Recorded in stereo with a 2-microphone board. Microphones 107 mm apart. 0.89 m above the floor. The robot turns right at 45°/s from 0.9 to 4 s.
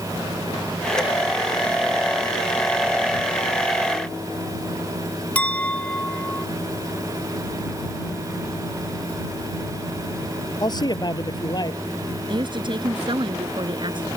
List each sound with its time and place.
5.3 s a clink: 10° left (ahead or behind)
10.6 s a man speaking: 35° left (ahead or behind)
12.3 s a woman speaking: 45° right (ahead or behind)